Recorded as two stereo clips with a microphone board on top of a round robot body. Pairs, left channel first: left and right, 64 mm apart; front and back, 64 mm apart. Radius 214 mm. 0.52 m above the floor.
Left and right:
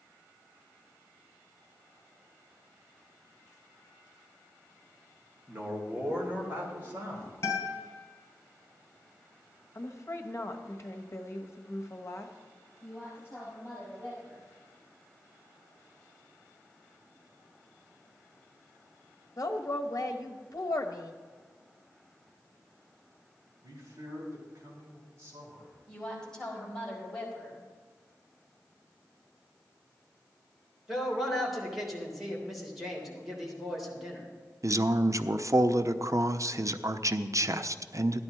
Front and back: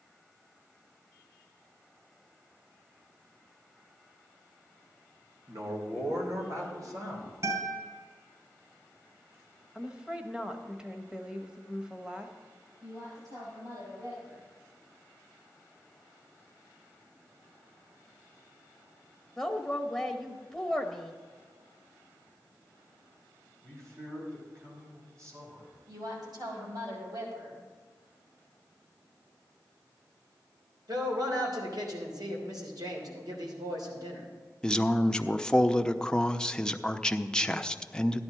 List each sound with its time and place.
5.5 s a man speaking: 150° right, 2.5 m
7.4 s a guitar: 145° left, 3.5 m
9.8 s a woman speaking: 105° left, 1.6 m
12.8 s a woman speaking: 145° left, 4.5 m
19.4 s a woman speaking: 90° left, 1.2 m
23.6 s a man speaking: 135° right, 5 m
25.9 s a woman speaking: 170° left, 4.5 m
30.9 s a man speaking: 175° right, 3.5 m
34.6 s a man speaking: 75° right, 0.9 m